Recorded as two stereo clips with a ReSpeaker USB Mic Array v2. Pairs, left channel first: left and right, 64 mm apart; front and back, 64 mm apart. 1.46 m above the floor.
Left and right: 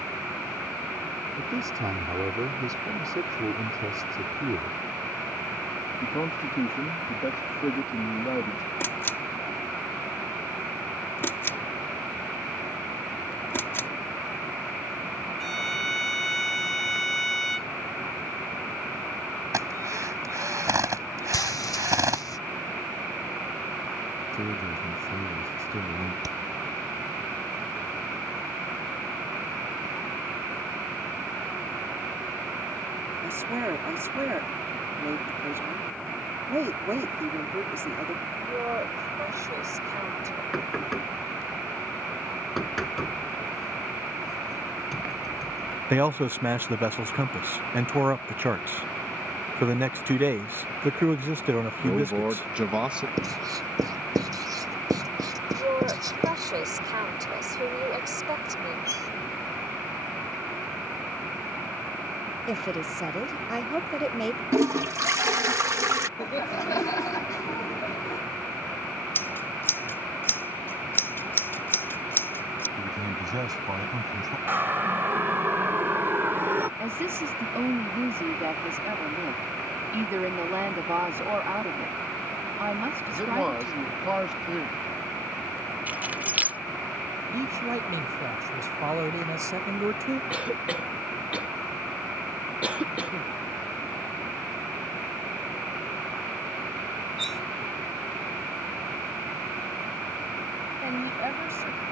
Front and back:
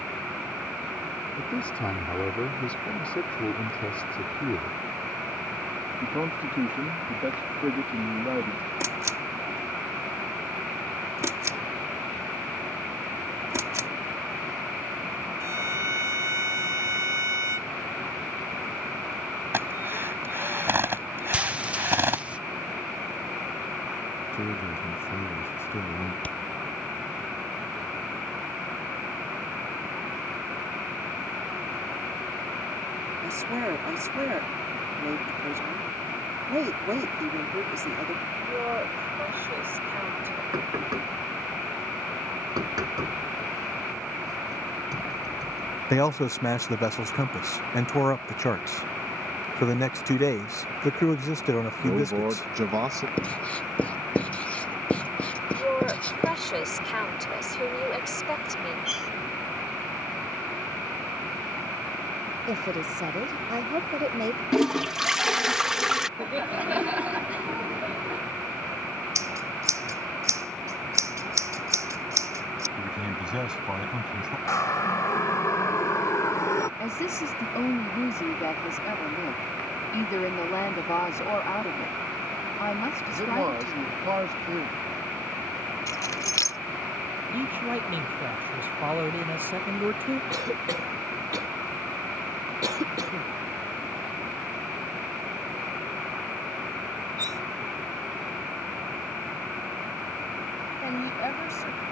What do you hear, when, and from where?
1.4 s a man speaking: 70° right
6.0 s a man speaking: 120° left
8.8 s a camera shutter: 140° left
15.4 s a violin: 175° left
19.5 s a drill: 130° right
21.3 s frying: 110° left
24.3 s a man speaking: 50° right
26.2 s hammering: 70° right
33.2 s a woman speaking: 140° right
38.3 s a woman speaking: 125° right
40.5 s knocking: 175° left
45.9 s a man speaking: 35° right
51.8 s a man speaking: 165° right
53.2 s writing: 70° right
55.5 s a woman speaking: 85° right
58.9 s cutlery clinking: 100° right
62.5 s a woman speaking: 175° left
64.5 s a toilet flushing: 100° right
66.2 s laughter: 115° left
69.2 s scissors: 145° left
72.8 s a man speaking: 105° right
74.5 s a siren: 35° right
76.8 s a woman speaking: 40° right
83.1 s a man speaking: 170° right
85.9 s keys jangling: 30° right
87.3 s a man speaking: 125° right
90.3 s a cough: 160° right
97.2 s cutlery clinking: 175° left
100.8 s a woman speaking: 45° right